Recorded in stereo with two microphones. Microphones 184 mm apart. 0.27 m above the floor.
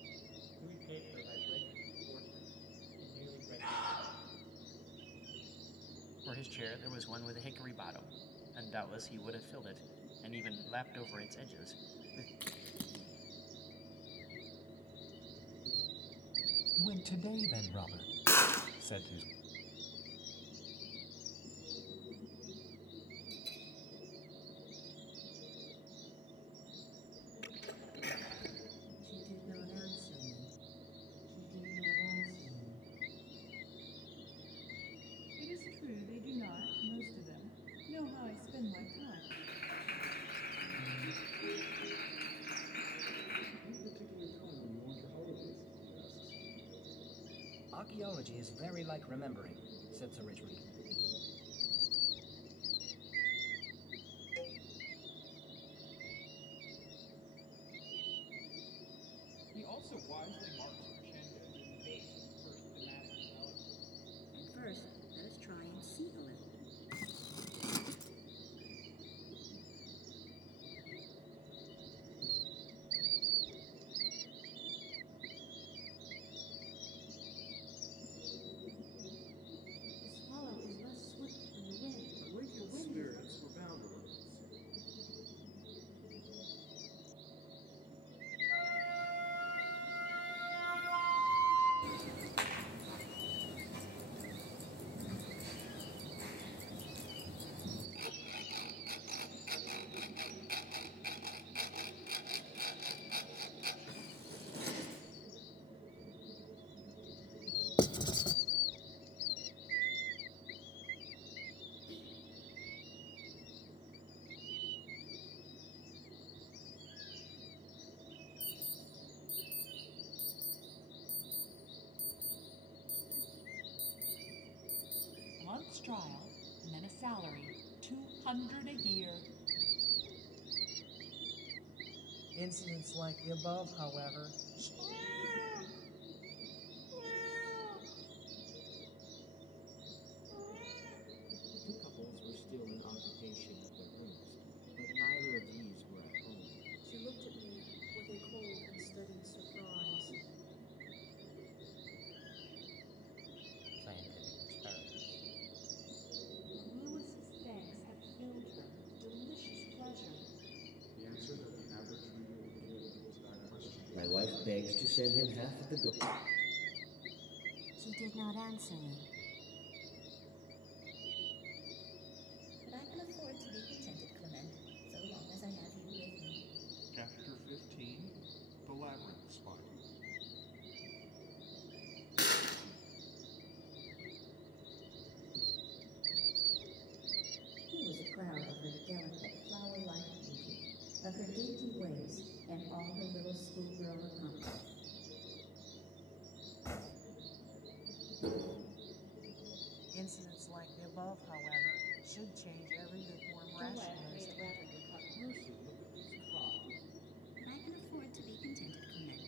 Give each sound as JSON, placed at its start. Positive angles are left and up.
{"t": 0.6, "sound": "a man speaking", "side_deg": -85, "distance_m": 8.0}
{"t": 3.6, "sound": "a scream", "side_deg": -60, "distance_m": 5.5}
{"t": 6.3, "sound": "a man speaking", "side_deg": 0, "distance_m": 1.3}
{"t": 12.4, "sound": "a crack", "side_deg": 10, "distance_m": 2.5}
{"t": 16.8, "sound": "a man speaking", "side_deg": 30, "distance_m": 1.1}
{"t": 18.3, "sound": "a gunshot", "side_deg": 15, "distance_m": 0.7}
{"t": 23.3, "sound": "a bell", "side_deg": -70, "distance_m": 1.5}
{"t": 27.4, "sound": "a sneeze", "side_deg": 65, "distance_m": 3.5}
{"t": 29.0, "sound": "a woman speaking", "side_deg": -10, "distance_m": 4.0}
{"t": 31.3, "sound": "a woman speaking", "side_deg": -70, "distance_m": 8.0}
{"t": 35.4, "sound": "a woman speaking", "side_deg": -50, "distance_m": 1.8}
{"t": 39.3, "sound": "a clap", "side_deg": 65, "distance_m": 1.9}
{"t": 43.6, "sound": "a man speaking", "side_deg": -70, "distance_m": 5.0}
{"t": 47.7, "sound": "a man speaking", "side_deg": -5, "distance_m": 1.4}
{"t": 54.4, "sound": "a cowbell", "side_deg": 15, "distance_m": 0.6}
{"t": 59.5, "sound": "a woman speaking", "side_deg": 45, "distance_m": 1.7}
{"t": 64.3, "sound": "a woman speaking", "side_deg": 65, "distance_m": 3.0}
{"t": 66.9, "sound": "scissors", "side_deg": 20, "distance_m": 0.8}
{"t": 80.0, "sound": "a woman speaking", "side_deg": -65, "distance_m": 8.0}
{"t": 82.2, "sound": "a man speaking", "side_deg": -55, "distance_m": 3.0}
{"t": 88.5, "sound": "a flute", "side_deg": -85, "distance_m": 9.0}
{"t": 91.8, "sound": "ticking", "side_deg": -65, "distance_m": 5.5}
{"t": 98.0, "sound": "an alarm clock", "side_deg": -60, "distance_m": 1.4}
{"t": 103.9, "sound": "scissors", "side_deg": -60, "distance_m": 10.0}
{"t": 107.8, "sound": "writing", "side_deg": 25, "distance_m": 0.6}
{"t": 111.9, "sound": "whispering", "side_deg": -75, "distance_m": 9.0}
{"t": 118.4, "sound": "an alarm", "side_deg": -10, "distance_m": 4.0}
{"t": 125.4, "sound": "a woman speaking", "side_deg": -40, "distance_m": 1.4}
{"t": 132.3, "sound": "a woman speaking", "side_deg": -20, "distance_m": 1.3}
{"t": 134.8, "sound": "a cat meowing", "side_deg": -35, "distance_m": 1.0}
{"t": 141.7, "sound": "a man speaking", "side_deg": 40, "distance_m": 2.0}
{"t": 146.8, "sound": "a woman speaking", "side_deg": 20, "distance_m": 4.0}
{"t": 153.8, "sound": "a man speaking", "side_deg": -20, "distance_m": 1.5}
{"t": 156.6, "sound": "a woman speaking", "side_deg": -55, "distance_m": 6.5}
{"t": 161.0, "sound": "a man speaking", "side_deg": -45, "distance_m": 9.0}
{"t": 163.9, "sound": "a man speaking", "side_deg": -50, "distance_m": 5.5}
{"t": 166.0, "sound": "a gunshot", "side_deg": -20, "distance_m": 0.6}
{"t": 167.8, "sound": "a woman speaking", "side_deg": -15, "distance_m": 1.7}
{"t": 172.7, "sound": "a woman speaking", "side_deg": -20, "distance_m": 4.5}
{"t": 176.9, "sound": "a man speaking", "side_deg": -40, "distance_m": 2.5}
{"t": 182.2, "sound": "a gunshot", "side_deg": 65, "distance_m": 0.9}
{"t": 187.7, "sound": "a woman speaking", "side_deg": -45, "distance_m": 9.5}
{"t": 194.4, "sound": "knocking", "side_deg": 15, "distance_m": 0.6}
{"t": 198.2, "sound": "tapping", "side_deg": -75, "distance_m": 4.5}
{"t": 199.9, "sound": "a woman speaking", "side_deg": 15, "distance_m": 1.4}
{"t": 203.6, "sound": "a woman speaking", "side_deg": -35, "distance_m": 7.5}
{"t": 205.1, "sound": "a man speaking", "side_deg": -25, "distance_m": 5.5}
{"t": 207.4, "sound": "a woman speaking", "side_deg": 65, "distance_m": 2.0}